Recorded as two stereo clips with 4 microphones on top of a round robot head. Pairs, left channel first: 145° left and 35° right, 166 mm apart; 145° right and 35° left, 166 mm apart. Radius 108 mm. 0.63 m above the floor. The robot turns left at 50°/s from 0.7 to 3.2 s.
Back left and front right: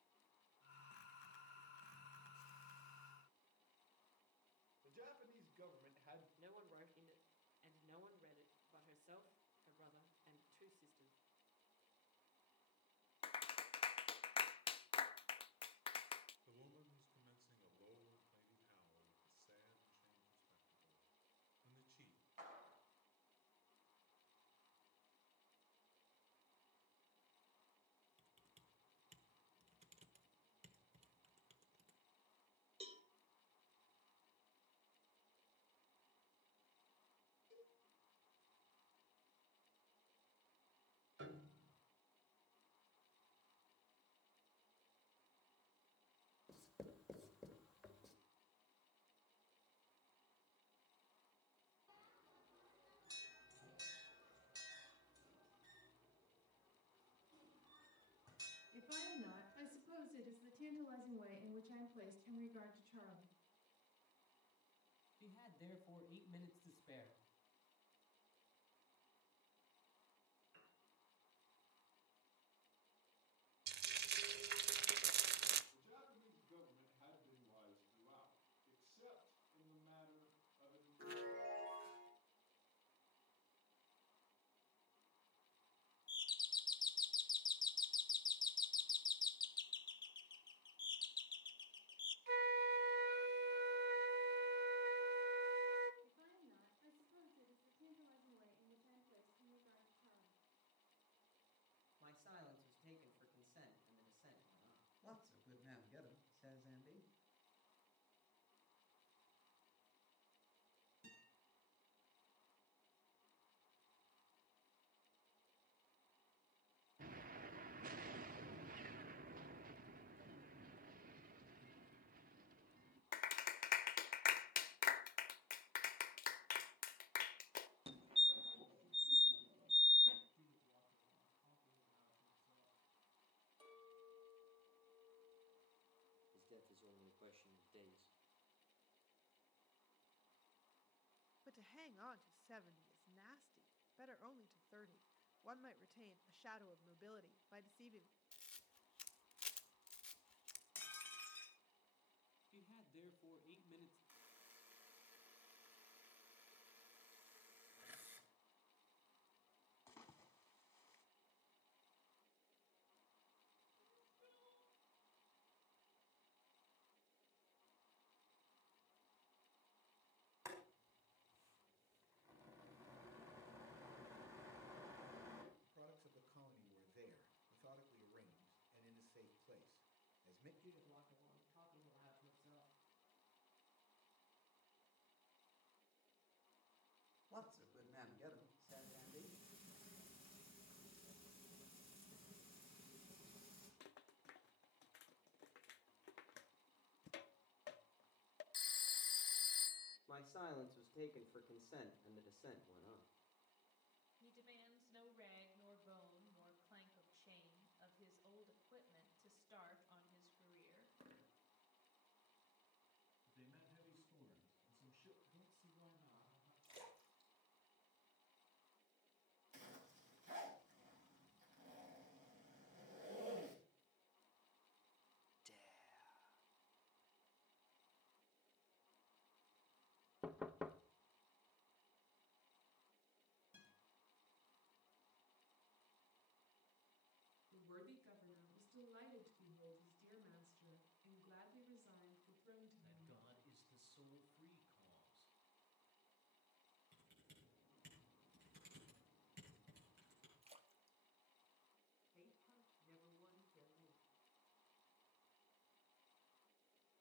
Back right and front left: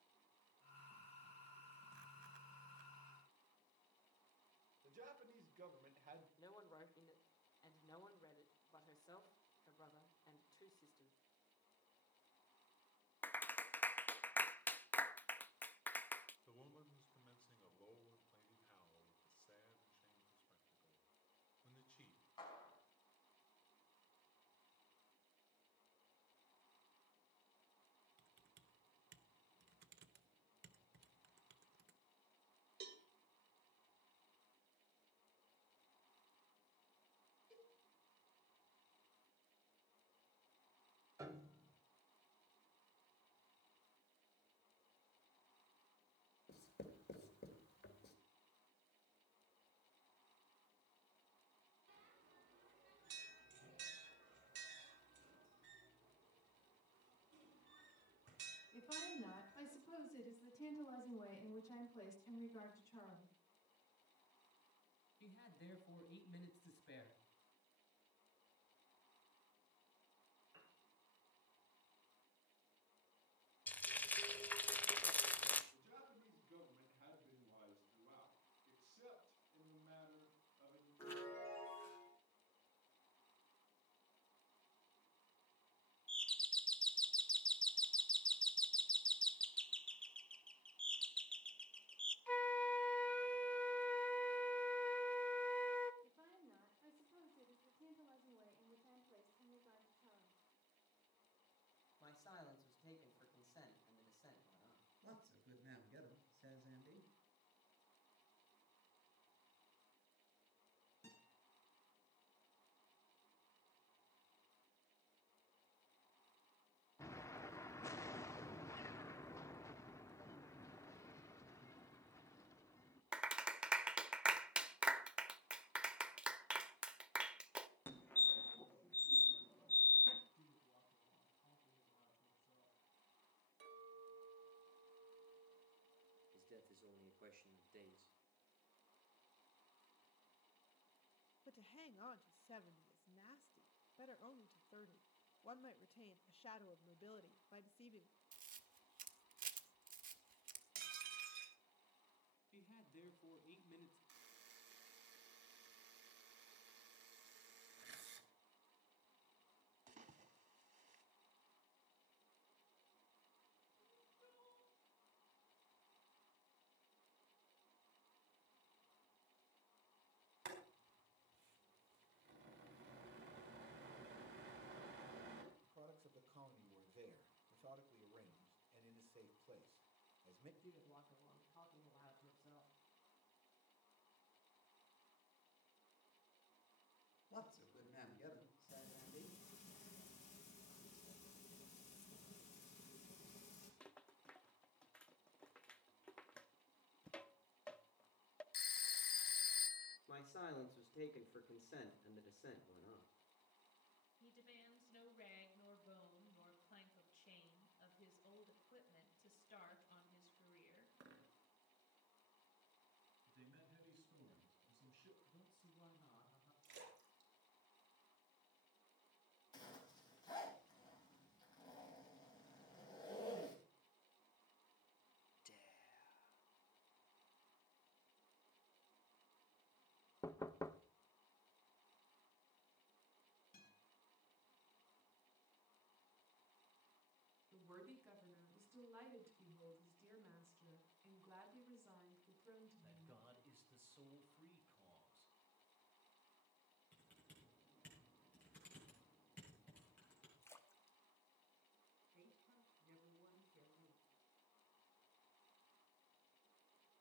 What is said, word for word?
The Japanese government had... No one wrote in it, and no one read it, but herself, her brother, and two sisters. The woman was commencing a roll of Lady Power with a sad and shameful spectacle, when the chief... If I am not, I suppose it is the tantalizing way in which I am placed in regard to Charlie. He had therefore eight minutes to spare. The Japanese government had been wise throughout, except in the matter of it. My silence was taken for consent, and the dissent went on. Lots of good men together, says Andy. Death is only a question of days. But to hang on to seventy is nasty. Better only to thirty. One might retain a shadow of nobility by deceiving. He had therefore eight minutes. Of the colony were there, methodically arranged, and in a safe place. As Mick Judith walked along, talking aloud to himself. Lots of good men together, said Andy. My silence was taken for consent, and the dissent went on. He demands no rag nor bone nor clank of chain of his old equipment to start on his career. They met heavy storms, and some ship don't see why not. The worthy governor was delighted to behold his dear master, and gladly resigned the throne to him. That God is the sole free cause. Great heart never won failure.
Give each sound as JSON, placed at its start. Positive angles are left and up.
{"t": 4.8, "sound": "a man speaking", "azimuth_deg": 0, "distance_m": 3.0}
{"t": 6.4, "sound": "a woman speaking", "azimuth_deg": -80, "distance_m": 2.0}
{"t": 13.2, "sound": "a clap", "azimuth_deg": 145, "distance_m": 0.6}
{"t": 16.5, "sound": "a man speaking", "azimuth_deg": -60, "distance_m": 2.5}
{"t": 22.4, "sound": "a clap", "azimuth_deg": -80, "distance_m": 5.0}
{"t": 28.2, "sound": "typing on a keyboard", "azimuth_deg": 15, "distance_m": 1.2}
{"t": 32.8, "sound": "a cowbell", "azimuth_deg": 15, "distance_m": 2.5}
{"t": 37.5, "sound": "a cowbell", "azimuth_deg": -45, "distance_m": 9.0}
{"t": 41.2, "sound": "a piano", "azimuth_deg": -35, "distance_m": 1.5}
{"t": 46.5, "sound": "writing", "azimuth_deg": -125, "distance_m": 2.0}
{"t": 51.9, "sound": "a bell", "azimuth_deg": 30, "distance_m": 4.5}
{"t": 58.7, "sound": "a woman speaking", "azimuth_deg": -70, "distance_m": 7.5}
{"t": 65.2, "sound": "a man speaking", "azimuth_deg": -145, "distance_m": 3.5}
{"t": 70.5, "sound": "a piano", "azimuth_deg": -35, "distance_m": 3.5}
{"t": 73.7, "sound": "frying", "azimuth_deg": -65, "distance_m": 0.7}
{"t": 75.7, "sound": "a man speaking", "azimuth_deg": 15, "distance_m": 7.0}
{"t": 81.0, "sound": "a chime", "azimuth_deg": -70, "distance_m": 8.0}
{"t": 86.1, "sound": "a doorbell", "azimuth_deg": 140, "distance_m": 1.0}
{"t": 92.3, "sound": "a flute", "azimuth_deg": -60, "distance_m": 1.1}
{"t": 96.0, "sound": "a woman speaking", "azimuth_deg": -35, "distance_m": 2.5}
{"t": 102.0, "sound": "a man speaking", "azimuth_deg": -75, "distance_m": 5.0}
{"t": 105.0, "sound": "a man speaking", "azimuth_deg": 50, "distance_m": 5.0}
{"t": 111.0, "sound": "a guitar", "azimuth_deg": -70, "distance_m": 5.5}
{"t": 117.0, "sound": "an explosion", "azimuth_deg": -70, "distance_m": 0.8}
{"t": 123.1, "sound": "a clap", "azimuth_deg": 120, "distance_m": 0.9}
{"t": 127.9, "sound": "a fire alarm", "azimuth_deg": -70, "distance_m": 2.0}
{"t": 130.3, "sound": "a woman speaking", "azimuth_deg": -90, "distance_m": 8.0}
{"t": 133.6, "sound": "a clink", "azimuth_deg": 25, "distance_m": 4.0}
{"t": 136.3, "sound": "a man speaking", "azimuth_deg": 15, "distance_m": 1.8}
{"t": 141.5, "sound": "a woman speaking", "azimuth_deg": -120, "distance_m": 0.6}
{"t": 148.3, "sound": "a camera shutter", "azimuth_deg": 60, "distance_m": 1.6}
{"t": 150.8, "sound": "dishes clattering", "azimuth_deg": 65, "distance_m": 1.2}
{"t": 152.5, "sound": "a man speaking", "azimuth_deg": -175, "distance_m": 1.9}
{"t": 154.1, "sound": "a buzzer", "azimuth_deg": 45, "distance_m": 1.8}
{"t": 159.9, "sound": "a splash", "azimuth_deg": 70, "distance_m": 1.9}
{"t": 163.8, "sound": "crying", "azimuth_deg": -70, "distance_m": 9.0}
{"t": 170.4, "sound": "boiling", "azimuth_deg": 35, "distance_m": 5.0}
{"t": 175.6, "sound": "a man speaking", "azimuth_deg": -20, "distance_m": 2.5}
{"t": 180.6, "sound": "a woman speaking", "azimuth_deg": -75, "distance_m": 6.5}
{"t": 187.3, "sound": "a man speaking", "azimuth_deg": -110, "distance_m": 4.0}
{"t": 188.7, "sound": "frying", "azimuth_deg": -95, "distance_m": 6.0}
{"t": 193.8, "sound": "a rattle", "azimuth_deg": 135, "distance_m": 0.5}
{"t": 198.5, "sound": "a phone ringing", "azimuth_deg": -155, "distance_m": 1.0}
{"t": 200.1, "sound": "a man speaking", "azimuth_deg": -155, "distance_m": 1.7}
{"t": 204.2, "sound": "a woman speaking", "azimuth_deg": -105, "distance_m": 3.5}
{"t": 211.0, "sound": "a dropped coin", "azimuth_deg": 15, "distance_m": 1.7}
{"t": 213.3, "sound": "a man speaking", "azimuth_deg": 40, "distance_m": 9.5}
{"t": 215.2, "sound": "a man speaking", "azimuth_deg": -80, "distance_m": 7.5}
{"t": 216.6, "sound": "a splash", "azimuth_deg": 25, "distance_m": 6.5}
{"t": 219.5, "sound": "a zipper", "azimuth_deg": -80, "distance_m": 5.5}
{"t": 225.4, "sound": "whispering", "azimuth_deg": -130, "distance_m": 0.9}
{"t": 230.2, "sound": "knocking", "azimuth_deg": -110, "distance_m": 0.9}
{"t": 233.5, "sound": "a guitar", "azimuth_deg": -115, "distance_m": 5.5}
{"t": 237.5, "sound": "a woman speaking", "azimuth_deg": -40, "distance_m": 7.0}
{"t": 242.8, "sound": "a man speaking", "azimuth_deg": -40, "distance_m": 4.0}
{"t": 246.9, "sound": "typing on a keyboard", "azimuth_deg": -60, "distance_m": 8.0}
{"t": 250.4, "sound": "a splash", "azimuth_deg": -75, "distance_m": 1.6}
{"t": 252.1, "sound": "a woman speaking", "azimuth_deg": 50, "distance_m": 4.5}